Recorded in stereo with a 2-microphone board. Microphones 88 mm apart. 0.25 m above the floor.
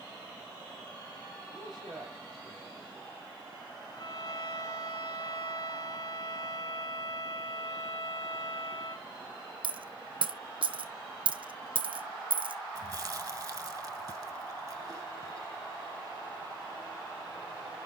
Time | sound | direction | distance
1.5 | a man speaking | 65° right (ahead or behind) | 7 m
3.9 | a violin | 50° left (ahead or behind) | 1.0 m
9.6 | a dropped coin | 75° right (ahead or behind) | 0.7 m
12.8 | chewing | 45° right (ahead or behind) | 1.0 m